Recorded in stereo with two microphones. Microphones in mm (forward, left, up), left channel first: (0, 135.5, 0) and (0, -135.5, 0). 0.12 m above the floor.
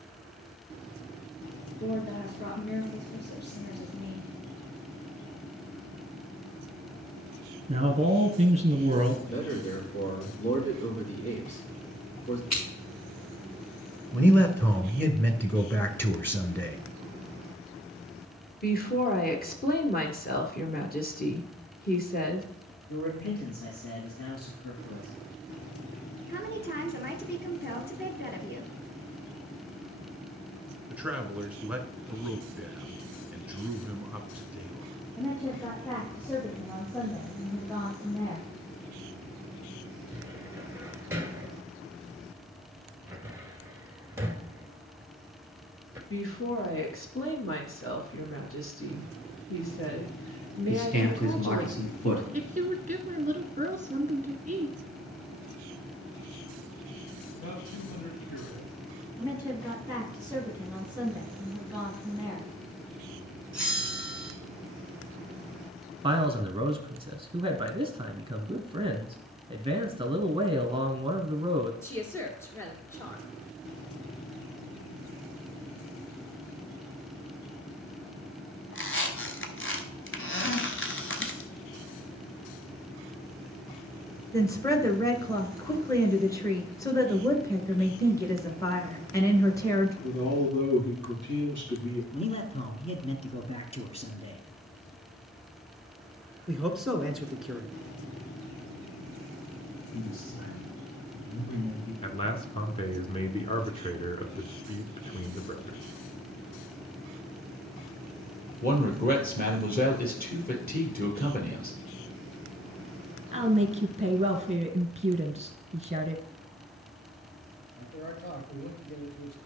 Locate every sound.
1.8 s a woman speaking: 40° left (ahead or behind), 2 m
7.7 s a man speaking: 25° right (ahead or behind), 1.3 m
9.2 s a man speaking: 55° left (ahead or behind), 3.5 m
12.5 s scissors: 75° left (ahead or behind), 3.5 m
14.1 s a man speaking: 10° left (ahead or behind), 1.2 m
18.6 s a woman speaking: 35° left (ahead or behind), 2 m
22.9 s a man speaking: 60° left (ahead or behind), 5.5 m
26.3 s a woman speaking: 35° left (ahead or behind), 1.9 m
30.9 s a man speaking: 5° right (ahead or behind), 1.1 m
35.2 s a woman speaking: 10° left (ahead or behind), 5.5 m
40.1 s a cupboard door: 10° right (ahead or behind), 1.5 m
46.1 s a woman speaking: 55° left (ahead or behind), 2.5 m
50.7 s a man speaking: 30° left (ahead or behind), 3 m
52.3 s a woman speaking: 30° right (ahead or behind), 1.3 m
57.3 s a man speaking: 65° left (ahead or behind), 4 m
59.2 s a woman speaking: 15° left (ahead or behind), 3.5 m
63.5 s a bell: 15° left (ahead or behind), 3 m
66.0 s a man speaking: 20° right (ahead or behind), 1.2 m
71.8 s a woman speaking: 10° left (ahead or behind), 2 m
78.7 s a squeak: 50° left (ahead or behind), 1.0 m
84.3 s a woman speaking: 10° left (ahead or behind), 1.4 m
90.0 s a man speaking: 65° left (ahead or behind), 5 m
92.1 s a man speaking: 25° left (ahead or behind), 1.2 m
96.5 s a man speaking: centre (ahead or behind), 1.2 m
99.9 s a man speaking: 50° left (ahead or behind), 4 m
102.0 s a man speaking: 20° left (ahead or behind), 1.1 m
108.6 s a man speaking: 35° left (ahead or behind), 2.5 m
113.3 s a woman speaking: 25° right (ahead or behind), 1.3 m
117.8 s a man speaking: 35° left (ahead or behind), 3 m